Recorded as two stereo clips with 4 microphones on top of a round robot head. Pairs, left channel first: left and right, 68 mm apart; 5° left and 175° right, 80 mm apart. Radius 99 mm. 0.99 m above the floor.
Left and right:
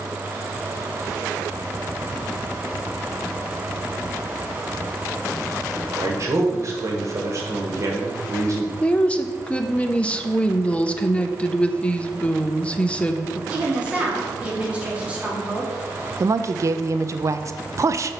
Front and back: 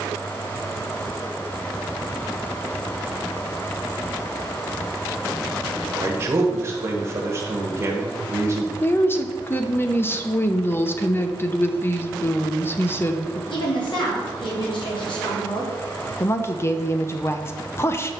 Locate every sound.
6.0 s a man speaking: 125° right, 1.6 m
8.8 s a woman speaking: 35° left, 0.7 m
13.5 s a woman speaking: 20° right, 2.5 m
16.2 s a woman speaking: 55° right, 0.5 m